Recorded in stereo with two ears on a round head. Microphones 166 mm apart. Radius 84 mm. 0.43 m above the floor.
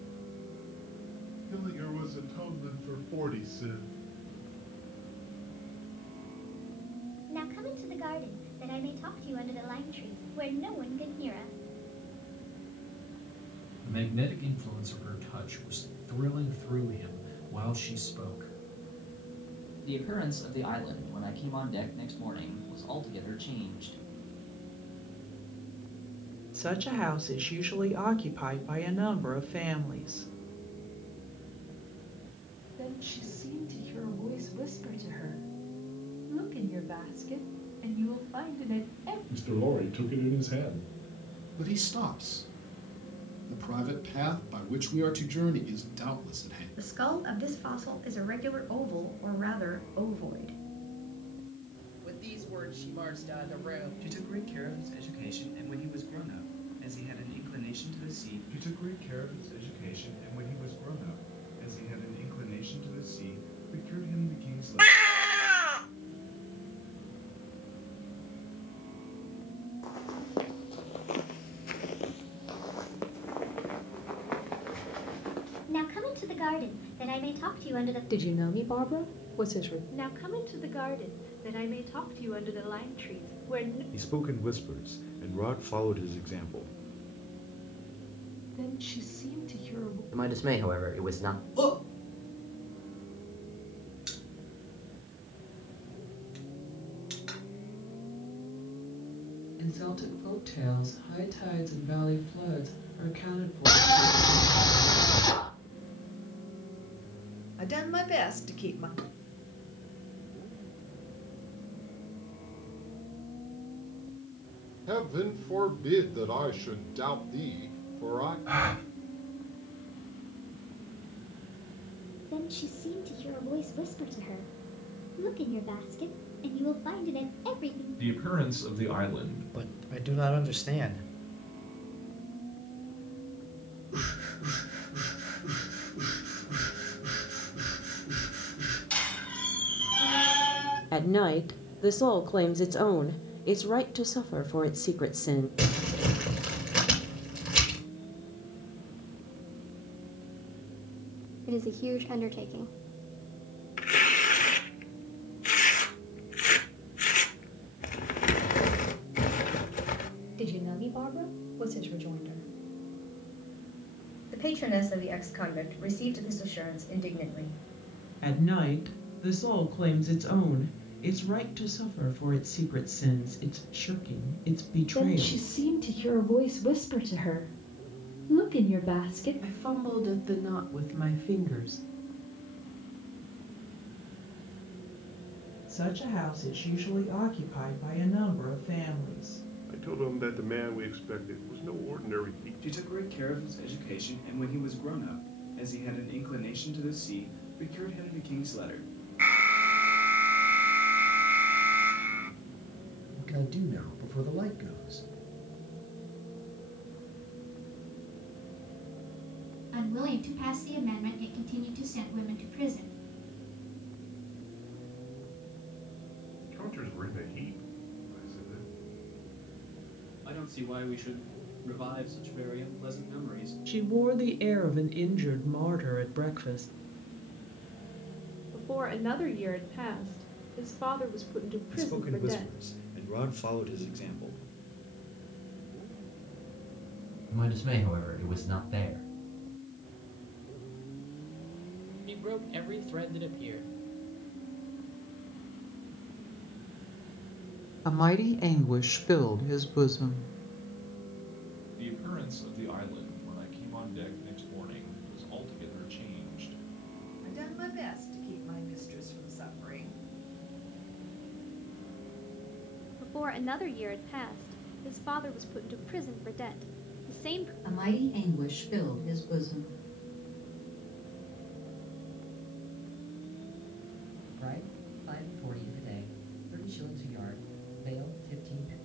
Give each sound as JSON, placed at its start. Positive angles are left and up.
{"t": 1.5, "sound": "a man speaking", "side_deg": -10, "distance_m": 2.5}
{"t": 7.3, "sound": "a woman speaking", "side_deg": -10, "distance_m": 2.5}
{"t": 13.8, "sound": "a man speaking", "side_deg": -15, "distance_m": 5.0}
{"t": 19.8, "sound": "a man speaking", "side_deg": 25, "distance_m": 2.5}
{"t": 26.5, "sound": "a woman speaking", "side_deg": -5, "distance_m": 1.5}
{"t": 32.8, "sound": "a woman speaking", "side_deg": -15, "distance_m": 3.0}
{"t": 39.3, "sound": "a man speaking", "side_deg": -30, "distance_m": 4.0}
{"t": 41.6, "sound": "a man speaking", "side_deg": -45, "distance_m": 3.0}
{"t": 46.8, "sound": "a woman speaking", "side_deg": -70, "distance_m": 2.0}
{"t": 52.0, "sound": "a woman speaking", "side_deg": -55, "distance_m": 2.5}
{"t": 54.0, "sound": "a man speaking", "side_deg": -55, "distance_m": 3.0}
{"t": 58.5, "sound": "a man speaking", "side_deg": -10, "distance_m": 5.5}
{"t": 64.8, "sound": "a baby crying", "side_deg": -10, "distance_m": 1.4}
{"t": 69.8, "sound": "footsteps", "side_deg": 15, "distance_m": 1.7}
{"t": 75.7, "sound": "a woman speaking", "side_deg": 10, "distance_m": 3.0}
{"t": 78.1, "sound": "a woman speaking", "side_deg": 20, "distance_m": 1.1}
{"t": 79.9, "sound": "a woman speaking", "side_deg": 10, "distance_m": 1.7}
{"t": 83.9, "sound": "a man speaking", "side_deg": 10, "distance_m": 0.9}
{"t": 88.6, "sound": "a woman speaking", "side_deg": 0, "distance_m": 3.0}
{"t": 90.1, "sound": "a man speaking", "side_deg": -15, "distance_m": 1.5}
{"t": 91.6, "sound": "a shout", "side_deg": 25, "distance_m": 4.5}
{"t": 94.1, "sound": "a pop", "side_deg": -5, "distance_m": 5.0}
{"t": 99.6, "sound": "a woman speaking", "side_deg": 60, "distance_m": 2.0}
{"t": 103.7, "sound": "a scream", "side_deg": 20, "distance_m": 0.8}
{"t": 107.6, "sound": "a woman speaking", "side_deg": 40, "distance_m": 1.7}
{"t": 109.0, "sound": "dishes clattering", "side_deg": -75, "distance_m": 2.0}
{"t": 114.9, "sound": "a man speaking", "side_deg": -25, "distance_m": 1.4}
{"t": 118.5, "sound": "a gasp", "side_deg": -10, "distance_m": 1.8}
{"t": 122.3, "sound": "a woman speaking", "side_deg": 30, "distance_m": 1.2}
{"t": 128.0, "sound": "a man speaking", "side_deg": 10, "distance_m": 6.0}
{"t": 129.5, "sound": "a man speaking", "side_deg": 0, "distance_m": 1.4}
{"t": 133.9, "sound": "breathing", "side_deg": -40, "distance_m": 4.0}
{"t": 138.9, "sound": "a squeak", "side_deg": 10, "distance_m": 1.3}
{"t": 140.9, "sound": "a woman speaking", "side_deg": 20, "distance_m": 0.7}
{"t": 145.6, "sound": "crumpling", "side_deg": -5, "distance_m": 6.5}
{"t": 151.5, "sound": "a woman speaking", "side_deg": -15, "distance_m": 0.7}
{"t": 153.8, "sound": "tearing paper", "side_deg": 45, "distance_m": 0.7}
{"t": 160.4, "sound": "a woman speaking", "side_deg": -35, "distance_m": 2.5}
{"t": 164.3, "sound": "a woman speaking", "side_deg": 15, "distance_m": 2.5}
{"t": 168.2, "sound": "a woman speaking", "side_deg": 60, "distance_m": 2.5}
{"t": 174.9, "sound": "a woman speaking", "side_deg": 25, "distance_m": 1.3}
{"t": 179.4, "sound": "a woman speaking", "side_deg": -10, "distance_m": 2.5}
{"t": 185.7, "sound": "a woman speaking", "side_deg": 35, "distance_m": 2.5}
{"t": 189.7, "sound": "a man speaking", "side_deg": -15, "distance_m": 1.3}
{"t": 192.6, "sound": "a man speaking", "side_deg": 25, "distance_m": 4.5}
{"t": 199.2, "sound": "an alarm", "side_deg": -10, "distance_m": 0.6}
{"t": 203.2, "sound": "a man speaking", "side_deg": -60, "distance_m": 2.0}
{"t": 209.7, "sound": "a woman speaking", "side_deg": -50, "distance_m": 3.5}
{"t": 216.4, "sound": "a man speaking", "side_deg": 15, "distance_m": 4.5}
{"t": 220.2, "sound": "a man speaking", "side_deg": -25, "distance_m": 4.5}
{"t": 223.7, "sound": "a woman speaking", "side_deg": -55, "distance_m": 1.4}
{"t": 228.5, "sound": "a woman speaking", "side_deg": 0, "distance_m": 1.1}
{"t": 231.7, "sound": "a man speaking", "side_deg": 45, "distance_m": 1.6}
{"t": 237.3, "sound": "a man speaking", "side_deg": -30, "distance_m": 7.0}
{"t": 242.1, "sound": "a man speaking", "side_deg": -30, "distance_m": 1.3}
{"t": 247.8, "sound": "a woman speaking", "side_deg": 20, "distance_m": 0.8}
{"t": 251.8, "sound": "a man speaking", "side_deg": -35, "distance_m": 3.5}
{"t": 257.2, "sound": "a woman speaking", "side_deg": -15, "distance_m": 6.0}
{"t": 263.0, "sound": "a woman speaking", "side_deg": 10, "distance_m": 0.8}
{"t": 267.6, "sound": "a woman speaking", "side_deg": 40, "distance_m": 3.5}
{"t": 274.4, "sound": "a man speaking", "side_deg": -50, "distance_m": 3.0}